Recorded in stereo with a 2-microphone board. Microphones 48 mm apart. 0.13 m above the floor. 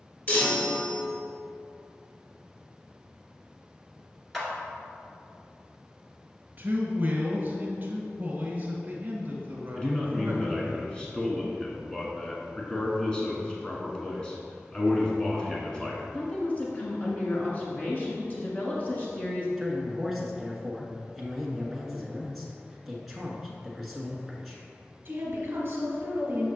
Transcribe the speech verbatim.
Two wheels and two pulleys at the end of the I do road. not mean that Correct. I have stolen him, but that regardless of its proper place, I would have bought him if I could. Something must have come under your observation to develop such theories. During the horses, therefore, and laying their lances in rest, they charged the pursuing French. She had become so thoroughly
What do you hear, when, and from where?
0.3 s a chime: 35° left (ahead or behind), 1.9 m
4.3 s a clap: 5° left (ahead or behind), 1.9 m
6.6 s a man speaking: 30° right (ahead or behind), 1.2 m
9.8 s a man speaking: 15° left (ahead or behind), 1.1 m
16.1 s a woman speaking: 35° left (ahead or behind), 1.3 m
19.6 s a man speaking: centre (ahead or behind), 1.4 m
25.1 s a woman speaking: 40° right (ahead or behind), 1.9 m